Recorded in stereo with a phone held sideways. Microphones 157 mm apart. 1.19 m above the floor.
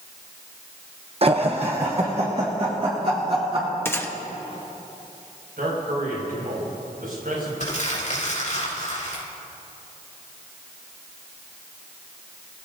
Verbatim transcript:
Dark hurry of people, the stress of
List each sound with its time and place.
1.2 s laughter: 40° right (ahead or behind), 0.8 m; by 3.7 s 45° right (ahead or behind), 3.5 m
3.9 s a gunshot: 15° left (ahead or behind), 1.2 m
5.6 s a man speaking: 80° right, 6.5 m
7.6 s crumpling: 55° left (ahead or behind), 4.5 m